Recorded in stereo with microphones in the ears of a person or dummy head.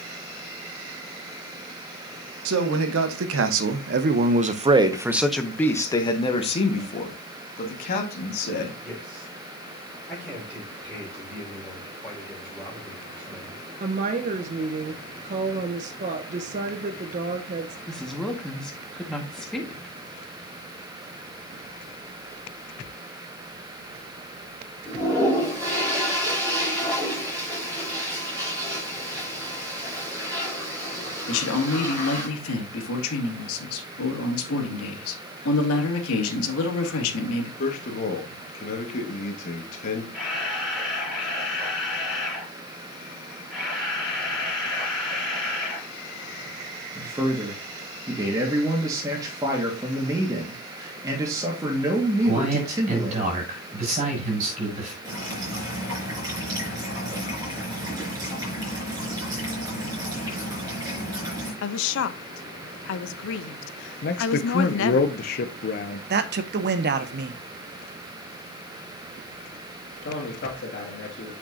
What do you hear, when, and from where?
2.5 s a man speaking: 80° right, 1.5 m; by 8.7 s 50° left (ahead or behind), 2.5 m
8.8 s a man speaking: centre (ahead or behind), 4.5 m
13.8 s a woman speaking: 45° right (ahead or behind), 0.8 m
17.9 s a woman speaking: 5° left (ahead or behind), 1.7 m
24.9 s a toilet flushing: 20° right (ahead or behind), 4.5 m
31.3 s a man speaking: 75° left (ahead or behind), 2.5 m
37.6 s a man speaking: 40° left (ahead or behind), 1.6 m
40.1 s a camera shutter: 5° left (ahead or behind), 4.5 m
47.0 s a man speaking: 20° right (ahead or behind), 1.7 m
52.2 s a man speaking: 40° right (ahead or behind), 6 m
55.0 s dripping: 20° right (ahead or behind), 5 m
61.6 s a woman speaking: 70° left (ahead or behind), 0.8 m
64.0 s a man speaking: 45° left (ahead or behind), 0.7 m
66.1 s a man speaking: 50° right (ahead or behind), 0.8 m
70.0 s a man speaking: 50° left (ahead or behind), 2 m